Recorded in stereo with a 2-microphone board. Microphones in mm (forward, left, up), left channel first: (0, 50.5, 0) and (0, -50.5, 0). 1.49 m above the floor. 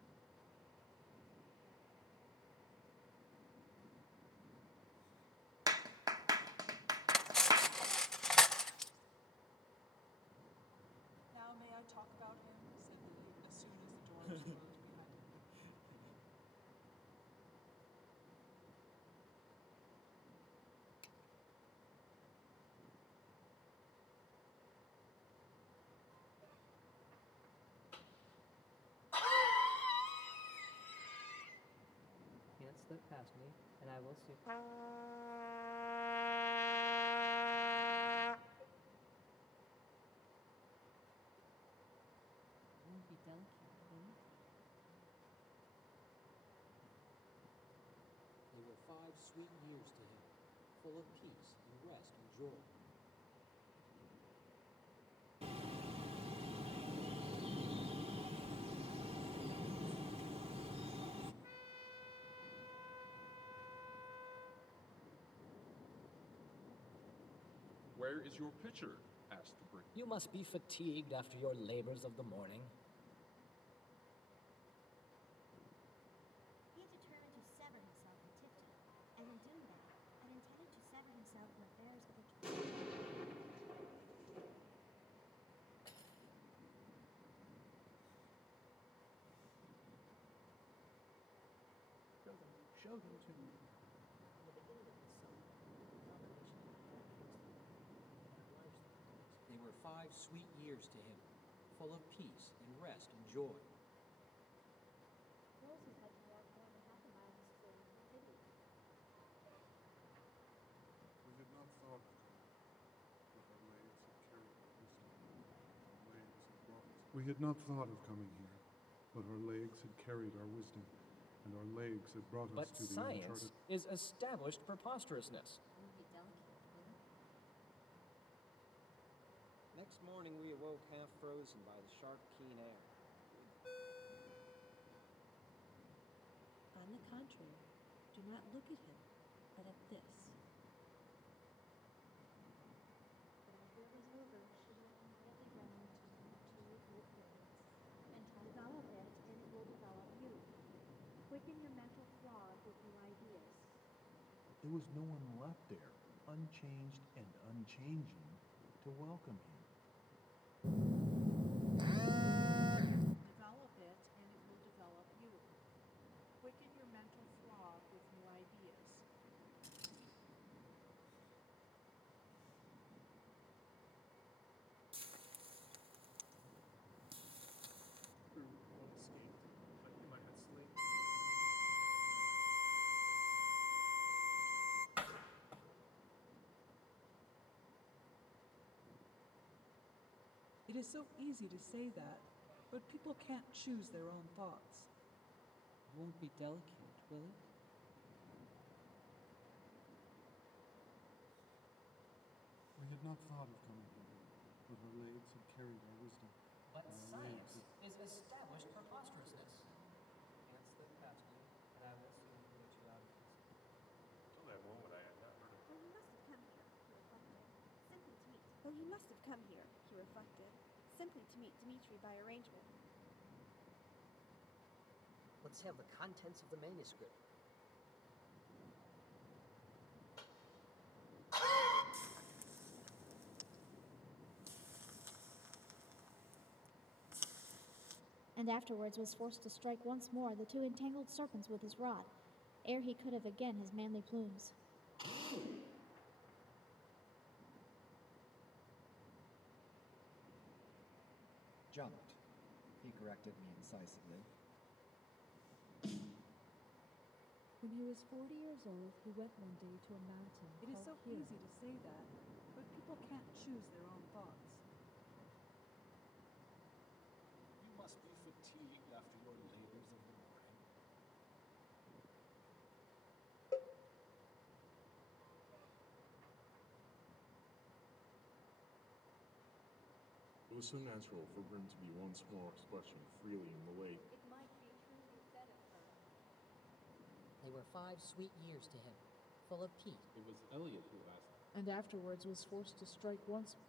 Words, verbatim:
Now may I talk about him? Said Lily as soon as the door was closed behind him. Can't slip past me, and I will see. Won't be delicate, will it? They were five sweet years to him, full of peace and rest and joy. Where is your pitcher? Asked the brick. You must be fatigued after your labors of the morning. He determined to sever himself from Tifton, and in doing that, had intended to sever himself from affairs of the Show them. Show them to me. They were five sweet years to him, full of peace and rest and joy. Moses had to walk more than half a mile to the city. We did not follow the We had not thought of coming here, but our legs had carried our wisdom, and our legs had brought us but to the uncharted. But science is established preposterousness. Next morning we awoke half frozen by the sharp, keen air. On the contrary, do not look at him, but at this. But after it was over, she went immediately running to two old parents, and to develop it, and it will develop you. Quicken your mental throb with new ideas. There was no one left there, unchanged and unchanging, to welcome him. Develop it, and it will develop you. Quicken your mental throb with new ideas. True, one escaped, but him I had slain. It is so easy to say that, but people can't choose their own thoughts. It won't be delicate, will it? We had not thought of coming here, but our legs had carried our wisdom. But science is established preposterousness. Can't slip past me, and I will soon put you out of this. Until that moment, I had not heard of it. Well, you must have come here, he reflected, simply to meet. Well, you must have come here, he reflected, simply to meet Dimitri by arrangement. Let's have the contents of the manuscript. And afterwards was forced to strike once more the two entangled serpents with his rod, ere he could have again his manly plumes. Jumped, he corrected me incisively. When he was forty years old, he went one day to a mountain. It is so Hira. Easy to say that, but people can't choose their own thoughts. You must be fatigued after your labors of the morning. It was so natural for Grim to be once more splashing freely in the lake. It might be truly said of her. They were five sweet years to him, full of peace. It was Elliot who asked. And afterwards was forced to strike once more.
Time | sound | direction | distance
5.7 | a clap | 40° right (ahead or behind) | 0.7 m
7.1 | cutlery clinking | 5° left (ahead or behind) | 0.6 m
11.3 | a woman speaking | 65° right (ahead or behind) | 3.5 m
14.2 | laughter | 85° right | 1.4 m
21.0 | a finger snap | 55° left (ahead or behind) | 1.0 m
27.9 | a cough | 20° left (ahead or behind) | 4 m
32.6 | a man speaking | centre (ahead or behind) | 0.9 m
34.5 | a trumpet | 25° left (ahead or behind) | 0.6 m
38.6 | a cowbell | 15° left (ahead or behind) | 2.5 m
42.8 | a woman speaking | 75° right (ahead or behind) | 1.3 m
48.5 | a man speaking | 50° left (ahead or behind) | 4 m
55.4 | a bird | 70° right (ahead or behind) | 1.7 m
61.4 | a trumpet | 35° right (ahead or behind) | 5 m
68.0 | a man speaking | 10° right (ahead or behind) | 1.4 m
70.0 | a man speaking | 60° left (ahead or behind) | 0.8 m
76.8 | a woman speaking | 75° right (ahead or behind) | 2.5 m
82.4 | an explosion | 10° right (ahead or behind) | 4.5 m
85.8 | cutlery clinking | 35° left (ahead or behind) | 3.5 m
92.2 | a man speaking | 25° right (ahead or behind) | 2.5 m
94.4 | a man speaking | 20° left (ahead or behind) | 6.5 m
99.5 | a man speaking | 20° left (ahead or behind) | 1.3 m
105.6 | a woman speaking | 5° right (ahead or behind) | 3.5 m
111.2 | a man speaking | 20° right (ahead or behind) | 2.5 m
117.1 | a man speaking | 15° right (ahead or behind) | 0.9 m
122.5 | a man speaking | 55° left (ahead or behind) | 0.9 m
125.7 | a woman speaking | 45° left (ahead or behind) | 3.5 m
129.7 | a man speaking | 65° right (ahead or behind) | 0.7 m
133.6 | a ringtone | 10° left (ahead or behind) | 3 m
136.7 | a woman speaking | 60° left (ahead or behind) | 2 m
143.5 | a woman speaking | 5° right (ahead or behind) | 4 m
148.4 | a woman speaking | 15° left (ahead or behind) | 3 m
154.6 | a man speaking | 10° left (ahead or behind) | 0.8 m
160.6 | a phone buzzing | 50° right (ahead or behind) | 0.6 m
163.2 | a woman speaking | 20° right (ahead or behind) | 1.9 m
169.6 | scissors | 30° left (ahead or behind) | 5 m
174.9 | frying | 65° right (ahead or behind) | 0.7 m
178.3 | a man speaking | 45° left (ahead or behind) | 4.5 m
180.8 | a violin | 35° right (ahead or behind) | 1.3 m
185.0 | a door slam | 15° right (ahead or behind) | 4.5 m
190.7 | a woman speaking | 65° right (ahead or behind) | 1.0 m
195.9 | a woman speaking | 75° right (ahead or behind) | 1.1 m
202.8 | a man speaking | 60° left (ahead or behind) | 0.9 m
206.7 | a man speaking | 45° right (ahead or behind) | 8.5 m
210.5 | a man speaking | 25° right (ahead or behind) | 8 m
214.2 | a man speaking | 40° left (ahead or behind) | 3.5 m
215.7 | a woman speaking | 30° left (ahead or behind) | 2 m
218.6 | a woman speaking | 60° left (ahead or behind) | 0.6 m
225.4 | a man speaking | 40° right (ahead or behind) | 0.9 m
230.2 | a cough | 35° left (ahead or behind) | 4.5 m
231.9 | frying | 25° right (ahead or behind) | 0.7 m
238.4 | a woman speaking | 70° right (ahead or behind) | 0.6 m
245.0 | a drill | 60° right (ahead or behind) | 5.5 m
251.7 | a man speaking | 70° left (ahead or behind) | 1.4 m
255.8 | a snare drum | 5° left (ahead or behind) | 4 m
257.6 | a woman speaking | 70° right (ahead or behind) | 0.6 m
260.6 | a woman speaking | 15° left (ahead or behind) | 0.6 m
267.6 | a man speaking | 40° left (ahead or behind) | 4 m
273.5 | a cowbell | 35° left (ahead or behind) | 0.7 m
280.5 | a man speaking | 85° right | 1.1 m
284.1 | a woman speaking | 10° left (ahead or behind) | 4 m
287.4 | a man speaking | 45° left (ahead or behind) | 0.8 m
290.1 | a man speaking | 85° right | 1.3 m
291.5 | a woman speaking | 50° left (ahead or behind) | 0.5 m